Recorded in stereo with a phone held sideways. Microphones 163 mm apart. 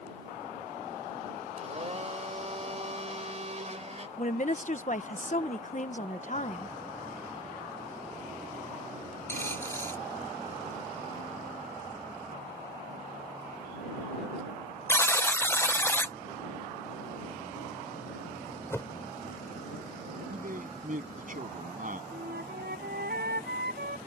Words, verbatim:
When a minister's wife has so many claims on her time, make the children happy.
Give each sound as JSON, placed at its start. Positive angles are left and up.
{"t": 1.6, "sound": "a blender", "side_deg": -45}
{"t": 4.2, "sound": "a woman speaking", "side_deg": 50}
{"t": 9.3, "sound": "a dropped coin", "side_deg": 15}
{"t": 14.9, "sound": "a buzzer", "side_deg": 15}
{"t": 18.7, "sound": "a whoosh", "side_deg": 15}
{"t": 20.3, "sound": "a man speaking", "side_deg": -55}
{"t": 22.1, "sound": "a flute", "side_deg": -80}